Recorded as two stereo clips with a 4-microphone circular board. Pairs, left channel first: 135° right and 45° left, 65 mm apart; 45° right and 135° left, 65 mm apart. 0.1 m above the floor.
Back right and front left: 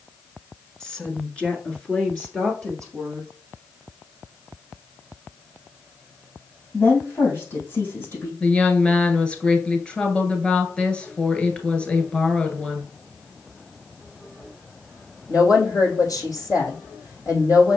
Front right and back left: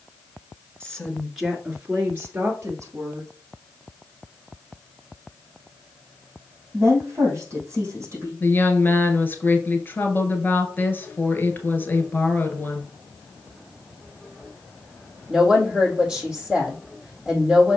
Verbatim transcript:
A sudden jet of flame stopped its whir. Then first it ceases to be. The young man was greatly troubled about this, for it was a borrowed one. No one heard what she said, and no one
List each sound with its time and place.
0.8 s a woman speaking: 70° right, 1.4 m; by 3.3 s 165° left, 2.5 m
6.7 s a woman speaking: 175° right, 4 m
8.4 s a woman speaking: 75° right, 1.5 m
15.3 s a woman speaking: 150° right, 3.5 m